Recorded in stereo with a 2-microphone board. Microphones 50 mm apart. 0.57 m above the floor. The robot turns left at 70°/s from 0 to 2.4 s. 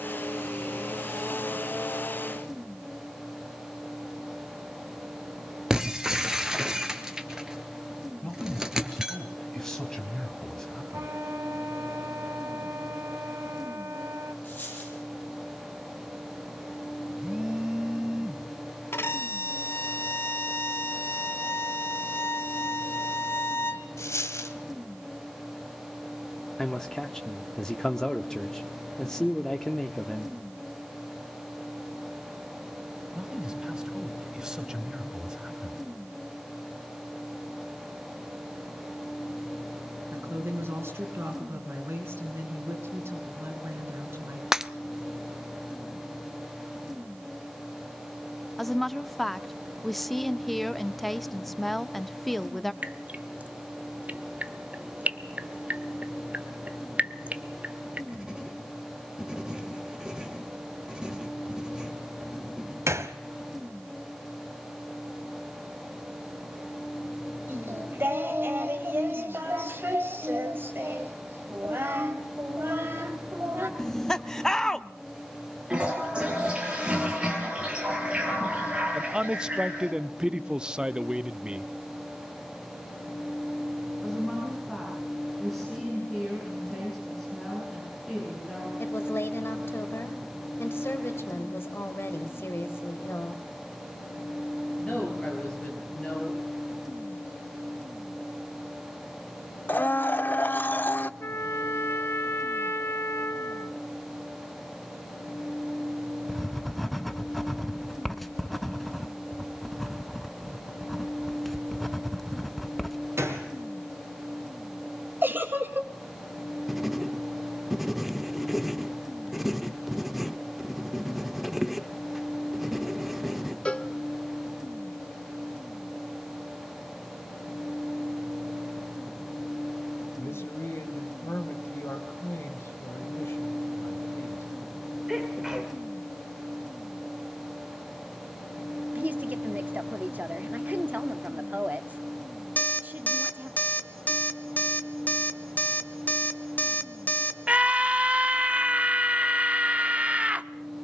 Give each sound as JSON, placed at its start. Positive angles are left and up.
{"t": 5.7, "sound": "breaking glass", "side_deg": -15, "distance_m": 1.6}
{"t": 8.2, "sound": "a man speaking", "side_deg": 15, "distance_m": 4.5}
{"t": 10.9, "sound": "a flute", "side_deg": -70, "distance_m": 1.1}
{"t": 14.4, "sound": "a dropped coin", "side_deg": 40, "distance_m": 7.0}
{"t": 17.2, "sound": "a phone buzzing", "side_deg": -20, "distance_m": 0.5}
{"t": 18.9, "sound": "a violin", "side_deg": 60, "distance_m": 1.4}
{"t": 24.0, "sound": "a dropped coin", "side_deg": 80, "distance_m": 1.3}
{"t": 26.6, "sound": "a man speaking", "side_deg": 10, "distance_m": 1.3}
{"t": 33.1, "sound": "a man speaking", "side_deg": -15, "distance_m": 3.0}
{"t": 40.1, "sound": "a woman speaking", "side_deg": -55, "distance_m": 6.0}
{"t": 44.5, "sound": "breaking glass", "side_deg": -10, "distance_m": 0.6}
{"t": 48.6, "sound": "a woman speaking", "side_deg": 0, "distance_m": 0.7}
{"t": 52.8, "sound": "dripping", "side_deg": -30, "distance_m": 1.0}
{"t": 58.1, "sound": "writing", "side_deg": -15, "distance_m": 3.0}
{"t": 62.9, "sound": "a gunshot", "side_deg": -80, "distance_m": 1.4}
{"t": 67.5, "sound": "singing", "side_deg": -50, "distance_m": 3.0}
{"t": 73.8, "sound": "laughter", "side_deg": 10, "distance_m": 0.9}
{"t": 75.7, "sound": "a toilet flushing", "side_deg": -20, "distance_m": 5.5}
{"t": 78.9, "sound": "a man speaking", "side_deg": -20, "distance_m": 0.6}
{"t": 84.0, "sound": "a woman speaking", "side_deg": 5, "distance_m": 6.5}
{"t": 88.8, "sound": "a woman speaking", "side_deg": 60, "distance_m": 2.5}
{"t": 94.8, "sound": "a man speaking", "side_deg": 25, "distance_m": 9.0}
{"t": 99.7, "sound": "a blender", "side_deg": 40, "distance_m": 0.7}
{"t": 101.2, "sound": "a trumpet", "side_deg": 60, "distance_m": 1.7}
{"t": 106.3, "sound": "writing", "side_deg": 5, "distance_m": 1.1}
{"t": 113.2, "sound": "a gunshot", "side_deg": -65, "distance_m": 3.5}
{"t": 115.2, "sound": "a giggle", "side_deg": -45, "distance_m": 2.5}
{"t": 116.7, "sound": "writing", "side_deg": -5, "distance_m": 0.8}
{"t": 123.7, "sound": "a cowbell", "side_deg": 20, "distance_m": 1.1}
{"t": 130.2, "sound": "a man speaking", "side_deg": 60, "distance_m": 3.5}
{"t": 135.1, "sound": "a sneeze", "side_deg": -10, "distance_m": 1.9}
{"t": 138.9, "sound": "a woman speaking", "side_deg": -35, "distance_m": 1.1}
{"t": 142.6, "sound": "an alarm clock", "side_deg": 35, "distance_m": 1.1}
{"t": 147.5, "sound": "a scream", "side_deg": -30, "distance_m": 0.8}